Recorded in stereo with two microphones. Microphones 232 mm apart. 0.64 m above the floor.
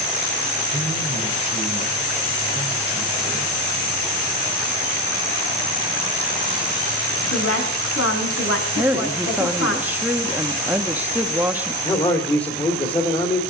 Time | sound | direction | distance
0.7 | a man speaking | 25° left (ahead or behind) | 2.5 m
7.3 | a woman speaking | 80° left | 5.5 m
8.8 | a woman speaking | 5° right (ahead or behind) | 1.1 m
11.8 | a man speaking | 25° left (ahead or behind) | 2 m